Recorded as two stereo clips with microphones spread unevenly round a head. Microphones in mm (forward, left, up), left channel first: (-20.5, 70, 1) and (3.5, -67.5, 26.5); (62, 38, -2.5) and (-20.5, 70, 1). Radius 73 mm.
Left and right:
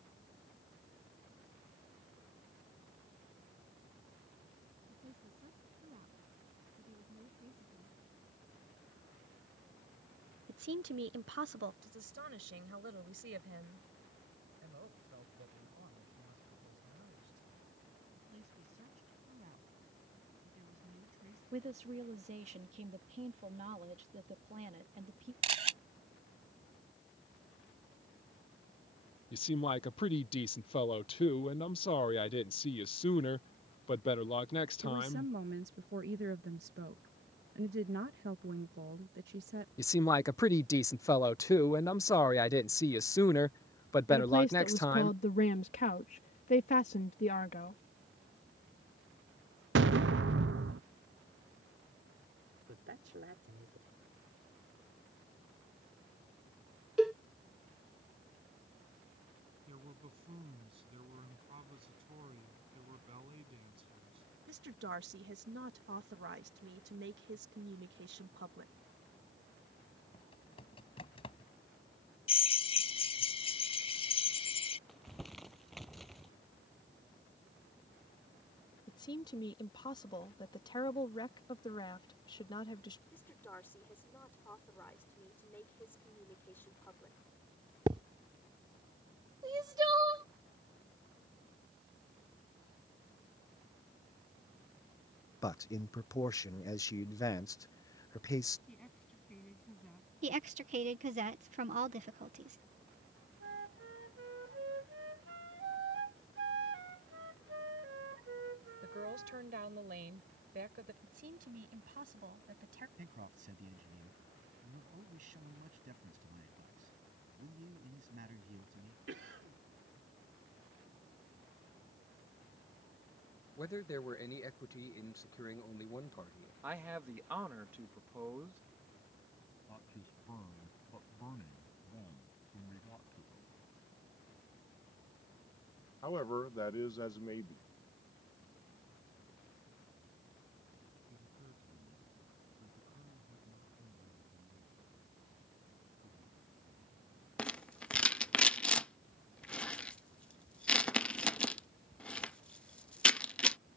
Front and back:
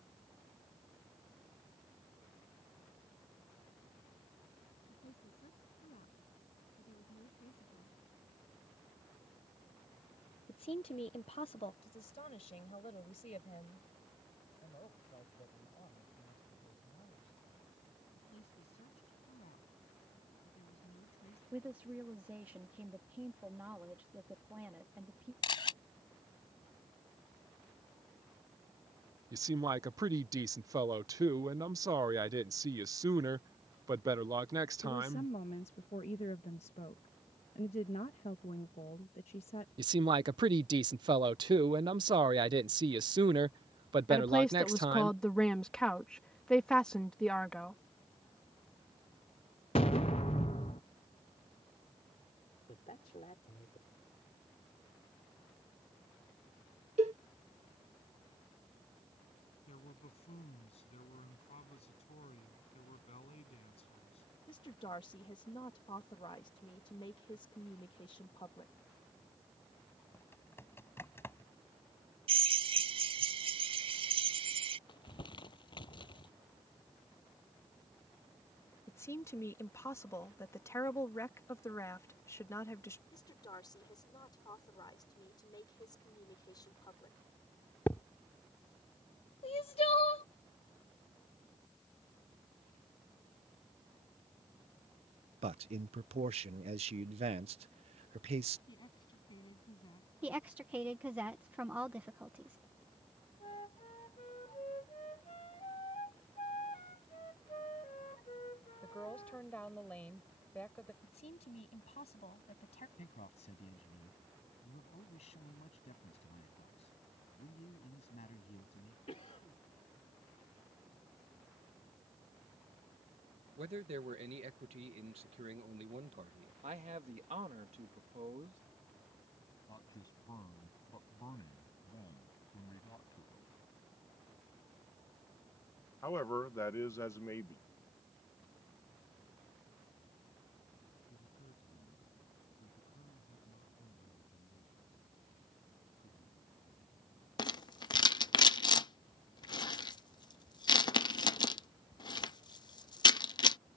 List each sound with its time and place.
4.9 s a woman speaking: 30° right
10.5 s a woman speaking: 75° right
11.8 s a woman speaking: 75° right
14.6 s a man speaking: 75° right
18.1 s a woman speaking: 35° right
21.5 s a woman speaking: 125° right
25.4 s a camera shutter: 50° right
29.3 s a man speaking: 150° left
34.8 s a woman speaking: 60° right
39.8 s a man speaking: 175° left
44.1 s a woman speaking: 60° left
49.8 s an explosion: 70° right
52.7 s a man speaking: 65° right
57.0 s a cowbell: 165° right
59.7 s a man speaking: 25° right
64.5 s a woman speaking: 85° right
70.1 s typing on a keyboard: 40° left
72.3 s a drill: 155° left
74.9 s crumpling: 10° left
78.9 s a woman speaking: 35° left
83.1 s a woman speaking: 20° left
87.9 s a thud: 85° right
89.4 s crying: 15° right
95.4 s a man speaking: 170° left
98.7 s a woman speaking: 15° left
100.2 s a woman speaking: 120° right
103.4 s a flute: 75° right
108.8 s a woman speaking: 105° right
111.0 s a woman speaking: 45° right
113.0 s a man speaking: 40° right
119.1 s a cough: 80° right
123.6 s a man speaking: 170° left
126.6 s a man speaking: 155° right
129.7 s a man speaking: 25° left
136.0 s a man speaking: 35° left
141.1 s a man speaking: 40° right
147.4 s a rattle: 20° left